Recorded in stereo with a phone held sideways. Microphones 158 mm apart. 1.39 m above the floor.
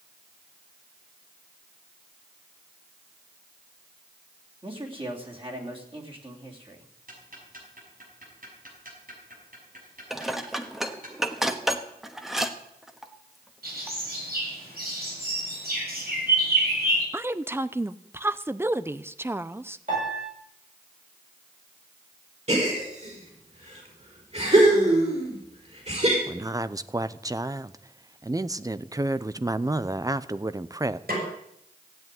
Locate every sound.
4.6 s a man speaking: 35° right (ahead or behind), 3 m
7.1 s ticking: 65° right (ahead or behind), 6 m
10.1 s dishes clattering: centre (ahead or behind), 1.1 m
13.6 s a bird: 80° right, 9.5 m
17.1 s a woman speaking: 15° right (ahead or behind), 0.6 m
19.9 s a piano: 60° right (ahead or behind), 8 m
22.5 s a gasp: 45° right (ahead or behind), 5 m
26.3 s a woman speaking: 20° right (ahead or behind), 0.6 m
31.1 s a snare drum: 80° right, 6.5 m